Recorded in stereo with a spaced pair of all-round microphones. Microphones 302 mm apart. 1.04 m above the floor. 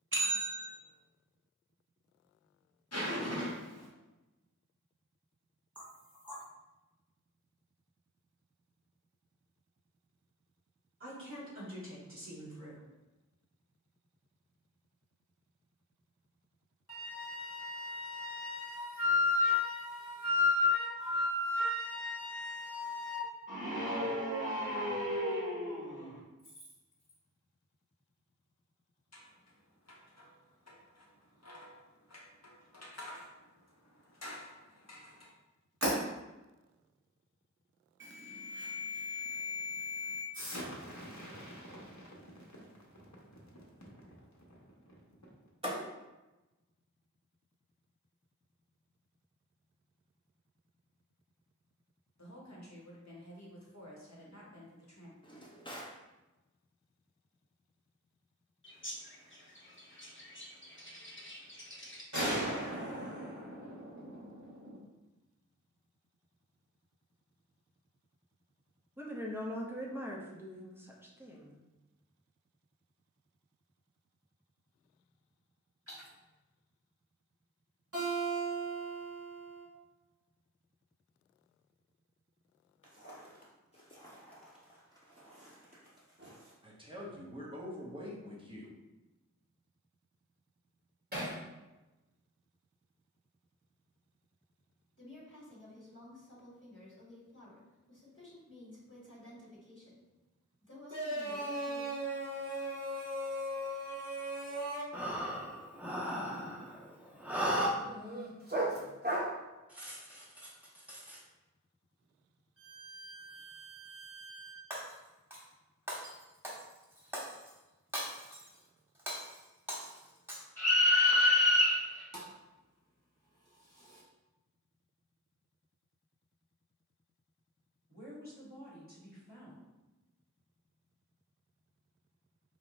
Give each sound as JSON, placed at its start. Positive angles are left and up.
{"t": 0.1, "sound": "a bell", "side_deg": -40, "distance_m": 0.6}
{"t": 2.9, "sound": "a zipper", "side_deg": 55, "distance_m": 0.8}
{"t": 5.8, "sound": "knocking", "side_deg": -5, "distance_m": 1.3}
{"t": 11.0, "sound": "a woman speaking", "side_deg": -40, "distance_m": 1.9}
{"t": 16.9, "sound": "a flute", "side_deg": 45, "distance_m": 1.0}
{"t": 23.5, "sound": "a scream", "side_deg": -25, "distance_m": 1.3}
{"t": 26.4, "sound": "keys jangling", "side_deg": 15, "distance_m": 1.0}
{"t": 29.1, "sound": "scissors", "side_deg": 55, "distance_m": 0.6}
{"t": 35.8, "sound": "breaking glass", "side_deg": -60, "distance_m": 1.8}
{"t": 38.0, "sound": "an alarm", "side_deg": -40, "distance_m": 0.7}
{"t": 40.3, "sound": "an explosion", "side_deg": 65, "distance_m": 0.7}
{"t": 45.6, "sound": "a thud", "side_deg": -20, "distance_m": 0.6}
{"t": 52.2, "sound": "a woman speaking", "side_deg": 60, "distance_m": 1.0}
{"t": 55.2, "sound": "a drawer", "side_deg": 15, "distance_m": 0.6}
{"t": 58.6, "sound": "a bird", "side_deg": 40, "distance_m": 0.7}
{"t": 62.1, "sound": "a gunshot", "side_deg": -65, "distance_m": 1.5}
{"t": 69.0, "sound": "a woman speaking", "side_deg": -5, "distance_m": 0.7}
{"t": 75.9, "sound": "a splash", "side_deg": -50, "distance_m": 1.8}
{"t": 77.9, "sound": "a guitar", "side_deg": -75, "distance_m": 2.0}
{"t": 82.8, "sound": "footsteps", "side_deg": 40, "distance_m": 1.4}
{"t": 86.6, "sound": "a man speaking", "side_deg": -15, "distance_m": 0.8}
{"t": 91.1, "sound": "hammering", "side_deg": -30, "distance_m": 1.4}
{"t": 95.0, "sound": "a woman speaking", "side_deg": 40, "distance_m": 1.1}
{"t": 100.9, "sound": "a shout", "side_deg": -55, "distance_m": 1.9}
{"t": 104.9, "sound": "breathing", "side_deg": -5, "distance_m": 0.5}
{"t": 107.8, "sound": "a dog barking", "side_deg": -30, "distance_m": 0.7}
{"t": 109.7, "sound": "cutlery clinking", "side_deg": -5, "distance_m": 0.7}
{"t": 112.6, "sound": "a violin", "side_deg": -50, "distance_m": 0.8}
{"t": 114.7, "sound": "breaking glass", "side_deg": -5, "distance_m": 0.8}
{"t": 120.6, "sound": "a scream", "side_deg": 5, "distance_m": 0.6}
{"t": 122.1, "sound": "a thud", "side_deg": 15, "distance_m": 1.0}
{"t": 127.9, "sound": "a woman speaking", "side_deg": -30, "distance_m": 1.6}